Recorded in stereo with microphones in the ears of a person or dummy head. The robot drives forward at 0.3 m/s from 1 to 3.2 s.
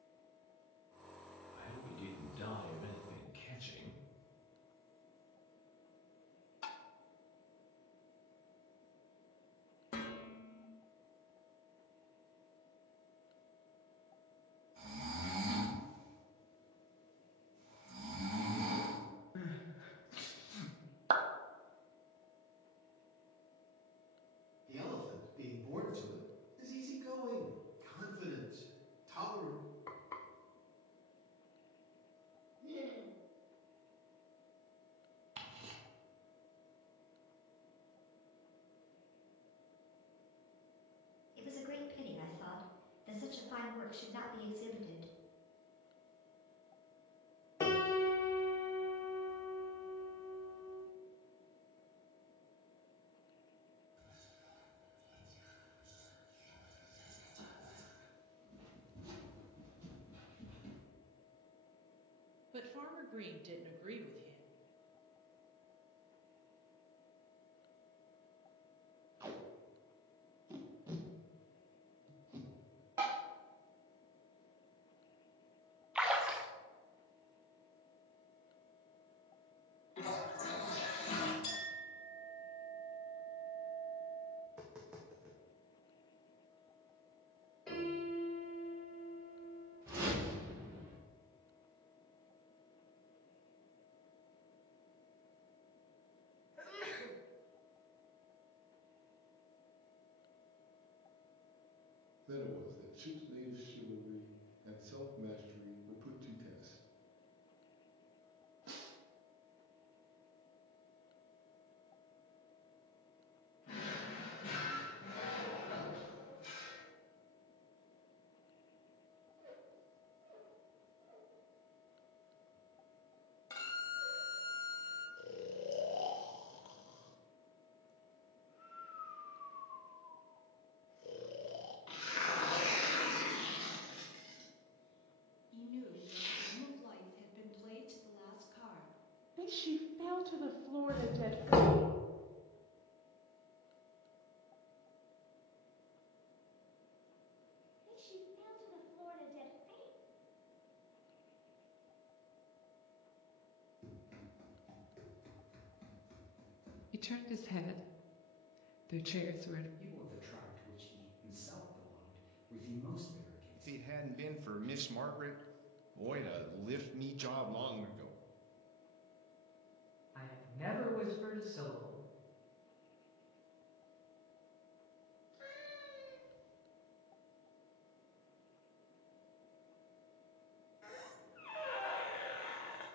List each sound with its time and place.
1.5 s a man speaking: 40° left (ahead or behind), 2.5 m; by 4.0 s 45° left (ahead or behind), 2 m
6.6 s tapping: 80° left, 0.5 m
9.9 s dishes clattering: 45° left (ahead or behind), 1.6 m
14.8 s snoring: 45° right (ahead or behind), 1.6 m
19.4 s crying: 75° left (ahead or behind), 0.7 m
21.1 s a clap: 40° right (ahead or behind), 0.5 m
24.7 s a man speaking: 20° right (ahead or behind), 2.5 m
29.9 s frying: 20° left (ahead or behind), 0.6 m
32.6 s laughter: 65° right (ahead or behind), 3 m
35.4 s ticking: 35° right (ahead or behind), 0.7 m
41.4 s a woman speaking: 60° left (ahead or behind), 1.7 m
47.6 s a piano: 15° left (ahead or behind), 0.7 m
54.0 s whispering: 75° right (ahead or behind), 2 m
57.1 s footsteps: 55° right (ahead or behind), 2.5 m; by 60.8 s 5° right (ahead or behind), 4 m
62.5 s a woman speaking: 35° right (ahead or behind), 0.8 m
69.2 s tape being pulled: 15° right (ahead or behind), 0.9 m
73.0 s tapping: 15° right (ahead or behind), 0.6 m
76.0 s a splash: 10° right (ahead or behind), 0.6 m
80.0 s a toilet flushing: 35° left (ahead or behind), 1.1 m
81.4 s a clink: 35° left (ahead or behind), 2.0 m
84.5 s tapping: 10° right (ahead or behind), 0.6 m
87.7 s a piano: 5° left (ahead or behind), 2.5 m
89.9 s a whoosh: 20° right (ahead or behind), 1.1 m
96.6 s a sneeze: centre (ahead or behind), 0.8 m
102.3 s a man speaking: 85° right, 1.1 m
108.7 s a snare drum: 65° right (ahead or behind), 1.3 m
113.7 s a drawer: 30° left (ahead or behind), 0.9 m
119.3 s a squeak: 25° right (ahead or behind), 1.0 m
123.5 s a violin: 20° left (ahead or behind), 0.8 m
125.2 s snoring: 70° left (ahead or behind), 0.6 m
131.9 s tearing paper: 30° left (ahead or behind), 1.0 m
135.5 s a woman speaking: 65° left (ahead or behind), 1.3 m
139.4 s a woman speaking: 20° right (ahead or behind), 0.7 m
140.9 s a doorbell: 15° left (ahead or behind), 1.0 m
147.9 s a woman speaking: 10° right (ahead or behind), 1.7 m
153.8 s running footsteps: 20° right (ahead or behind), 2 m; by 156.8 s 10° left (ahead or behind), 3 m
156.9 s a woman speaking: 75° left (ahead or behind), 0.6 m
159.8 s a man speaking: centre (ahead or behind), 1.3 m
163.6 s a man speaking: 65° right (ahead or behind), 0.5 m
170.2 s a man speaking: 5° left (ahead or behind), 1.1 m
175.3 s a cat meowing: 25° left (ahead or behind), 2.5 m
180.8 s a squeak: 5° left (ahead or behind), 0.5 m